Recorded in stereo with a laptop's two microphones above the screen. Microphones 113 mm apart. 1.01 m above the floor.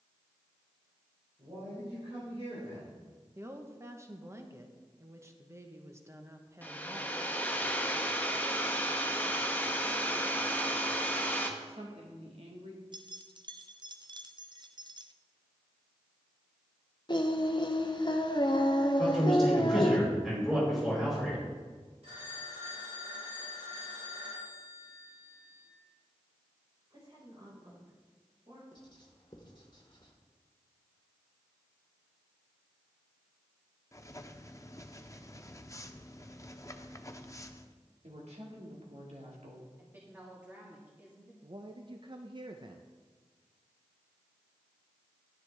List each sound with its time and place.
1.4 s a man speaking: 50° right (ahead or behind), 3.5 m
3.4 s a woman speaking: 25° right (ahead or behind), 1.1 m
6.6 s a hair dryer: 15° left (ahead or behind), 0.7 m
11.6 s a woman speaking: 60° right (ahead or behind), 1.6 m
12.9 s keys jangling: 45° right (ahead or behind), 0.6 m
17.1 s singing: 40° left (ahead or behind), 0.8 m
19.0 s a man speaking: centre (ahead or behind), 4 m
22.0 s a phone ringing: 60° right (ahead or behind), 2 m
26.9 s a woman speaking: 50° right (ahead or behind), 5 m
28.7 s writing: 40° left (ahead or behind), 1.1 m
33.9 s writing: 30° left (ahead or behind), 0.6 m
38.0 s a woman speaking: 75° right (ahead or behind), 2 m
39.8 s a woman speaking: 20° right (ahead or behind), 2.0 m
41.4 s a man speaking: 45° right (ahead or behind), 0.6 m